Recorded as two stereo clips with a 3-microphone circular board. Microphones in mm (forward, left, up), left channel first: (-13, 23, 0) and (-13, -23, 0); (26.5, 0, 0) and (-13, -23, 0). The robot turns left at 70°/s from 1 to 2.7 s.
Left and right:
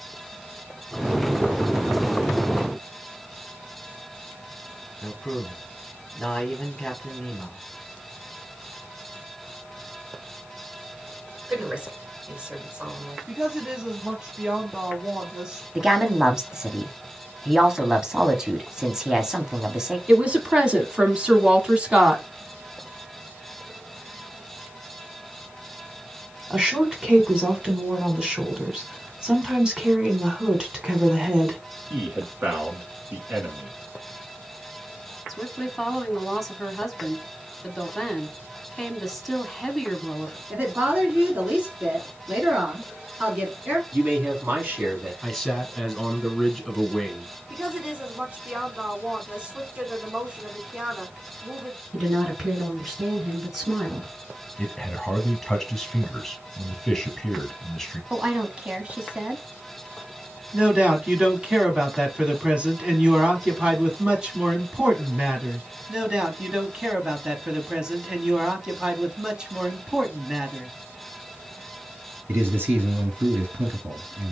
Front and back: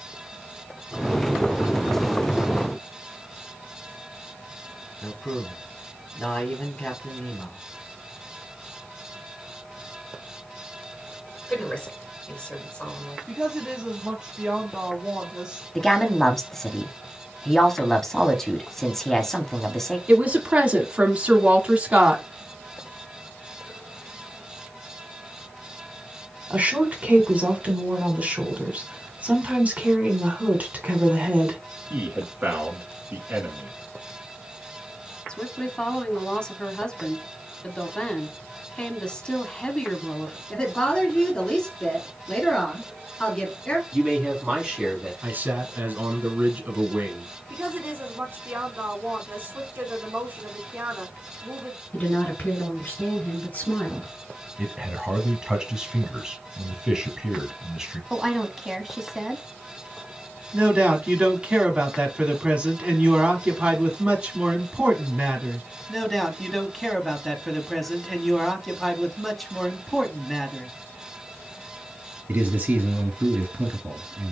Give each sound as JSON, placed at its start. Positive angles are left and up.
{"t": 5.0, "sound": "a man speaking", "azimuth_deg": 25, "distance_m": 1.1}
{"t": 11.5, "sound": "a woman speaking", "azimuth_deg": -35, "distance_m": 2.5}
{"t": 13.3, "sound": "a woman speaking", "azimuth_deg": -125, "distance_m": 1.1}
{"t": 15.8, "sound": "a woman speaking", "azimuth_deg": -40, "distance_m": 1.0}
{"t": 20.1, "sound": "a woman speaking", "azimuth_deg": -135, "distance_m": 1.2}
{"t": 26.5, "sound": "a woman speaking", "azimuth_deg": -150, "distance_m": 1.9}
{"t": 31.9, "sound": "a man speaking", "azimuth_deg": -105, "distance_m": 2.0}
{"t": 35.3, "sound": "a woman speaking", "azimuth_deg": 10, "distance_m": 1.0}
{"t": 40.5, "sound": "a woman speaking", "azimuth_deg": -40, "distance_m": 2.0}
{"t": 43.9, "sound": "a man speaking", "azimuth_deg": -100, "distance_m": 1.9}
{"t": 45.2, "sound": "a man speaking", "azimuth_deg": -175, "distance_m": 1.5}
{"t": 47.5, "sound": "a woman speaking", "azimuth_deg": -145, "distance_m": 1.6}
{"t": 51.9, "sound": "a woman speaking", "azimuth_deg": -5, "distance_m": 2.0}
{"t": 54.6, "sound": "a man speaking", "azimuth_deg": 160, "distance_m": 1.2}
{"t": 58.1, "sound": "a woman speaking", "azimuth_deg": -80, "distance_m": 1.0}
{"t": 60.5, "sound": "a man speaking", "azimuth_deg": -135, "distance_m": 1.3}
{"t": 65.9, "sound": "a man speaking", "azimuth_deg": -60, "distance_m": 1.0}
{"t": 72.3, "sound": "a man speaking", "azimuth_deg": -115, "distance_m": 3.0}